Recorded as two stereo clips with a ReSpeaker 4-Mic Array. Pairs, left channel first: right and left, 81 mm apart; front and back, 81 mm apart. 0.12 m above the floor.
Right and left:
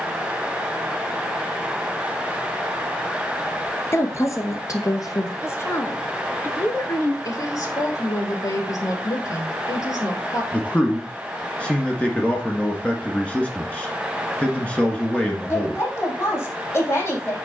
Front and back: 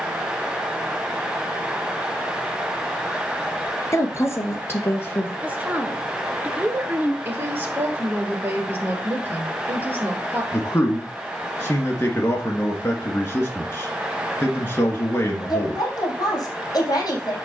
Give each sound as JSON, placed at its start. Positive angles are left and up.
{"t": 3.9, "sound": "a woman speaking", "azimuth_deg": -45, "distance_m": 1.7}
{"t": 5.4, "sound": "a woman speaking", "azimuth_deg": -125, "distance_m": 1.8}
{"t": 7.2, "sound": "a woman speaking", "azimuth_deg": -120, "distance_m": 3.0}
{"t": 10.5, "sound": "a man speaking", "azimuth_deg": -30, "distance_m": 1.6}
{"t": 15.5, "sound": "a woman speaking", "azimuth_deg": -35, "distance_m": 3.5}